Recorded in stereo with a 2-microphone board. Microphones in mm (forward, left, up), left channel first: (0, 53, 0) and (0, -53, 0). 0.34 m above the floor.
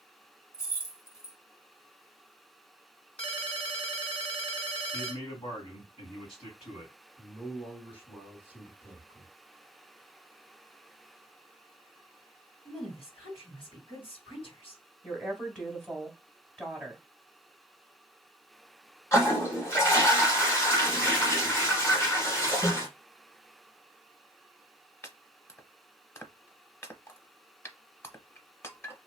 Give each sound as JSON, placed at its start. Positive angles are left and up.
{"t": 0.5, "sound": "keys jangling", "side_deg": 25, "distance_m": 1.9}
{"t": 3.2, "sound": "a ringtone", "side_deg": 60, "distance_m": 2.0}
{"t": 4.9, "sound": "a man speaking", "side_deg": 60, "distance_m": 2.5}
{"t": 7.2, "sound": "a man speaking", "side_deg": 55, "distance_m": 3.0}
{"t": 12.7, "sound": "a woman speaking", "side_deg": 60, "distance_m": 2.5}
{"t": 15.0, "sound": "a woman speaking", "side_deg": 5, "distance_m": 1.7}
{"t": 19.1, "sound": "a toilet flushing", "side_deg": 30, "distance_m": 1.5}
{"t": 25.0, "sound": "chopping", "side_deg": 25, "distance_m": 0.7}